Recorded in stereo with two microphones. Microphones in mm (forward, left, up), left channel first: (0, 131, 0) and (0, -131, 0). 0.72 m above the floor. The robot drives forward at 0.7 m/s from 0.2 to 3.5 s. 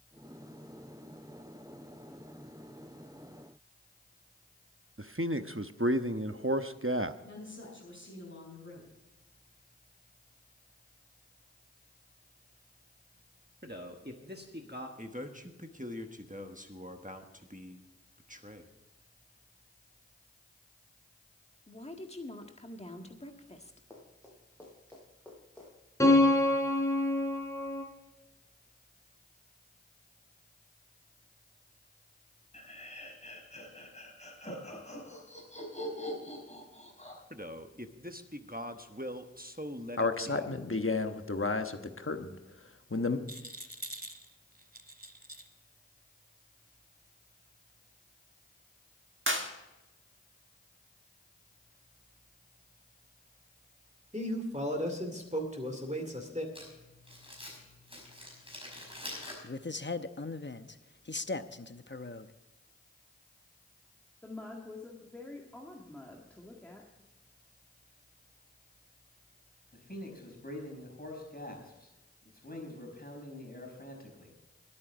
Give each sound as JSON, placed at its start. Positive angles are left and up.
{"t": 5.0, "sound": "a man speaking", "side_deg": -55, "distance_m": 0.8}
{"t": 7.2, "sound": "a woman speaking", "side_deg": 50, "distance_m": 6.0}
{"t": 13.6, "sound": "a man speaking", "side_deg": -40, "distance_m": 1.3}
{"t": 15.0, "sound": "a man speaking", "side_deg": -30, "distance_m": 1.2}
{"t": 21.7, "sound": "a woman speaking", "side_deg": 25, "distance_m": 1.7}
{"t": 23.9, "sound": "running footsteps", "side_deg": 10, "distance_m": 6.0}
{"t": 26.0, "sound": "a piano", "side_deg": 10, "distance_m": 3.0}
{"t": 32.5, "sound": "laughter", "side_deg": 25, "distance_m": 4.5}
{"t": 37.3, "sound": "a man speaking", "side_deg": -35, "distance_m": 1.0}
{"t": 40.0, "sound": "a man speaking", "side_deg": 55, "distance_m": 1.1}
{"t": 43.3, "sound": "a rattle", "side_deg": -35, "distance_m": 1.2}
{"t": 49.3, "sound": "a clap", "side_deg": -50, "distance_m": 1.3}
{"t": 54.1, "sound": "a man speaking", "side_deg": -25, "distance_m": 2.5}
{"t": 56.5, "sound": "crumpling", "side_deg": -20, "distance_m": 5.5}
{"t": 59.4, "sound": "a man speaking", "side_deg": 45, "distance_m": 0.8}
{"t": 64.2, "sound": "a woman speaking", "side_deg": 5, "distance_m": 1.9}
{"t": 69.7, "sound": "a man speaking", "side_deg": 35, "distance_m": 5.0}